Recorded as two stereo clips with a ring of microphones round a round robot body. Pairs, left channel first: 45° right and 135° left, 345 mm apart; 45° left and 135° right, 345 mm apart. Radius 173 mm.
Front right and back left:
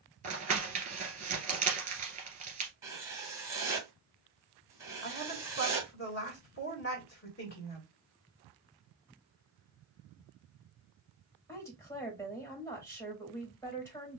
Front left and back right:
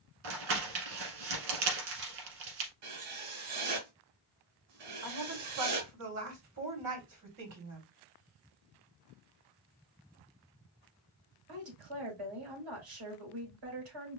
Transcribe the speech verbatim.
I haven't slept for the last four nights for thinking of. I declare, Billy, I'm not sure, but we'd better turn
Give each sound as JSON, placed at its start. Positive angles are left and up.
{"t": 0.2, "sound": "crumpling", "azimuth_deg": -155, "distance_m": 2.5}
{"t": 2.8, "sound": "writing", "azimuth_deg": -145, "distance_m": 2.5}
{"t": 5.0, "sound": "a woman speaking", "azimuth_deg": -105, "distance_m": 2.5}
{"t": 11.5, "sound": "a woman speaking", "azimuth_deg": -130, "distance_m": 3.5}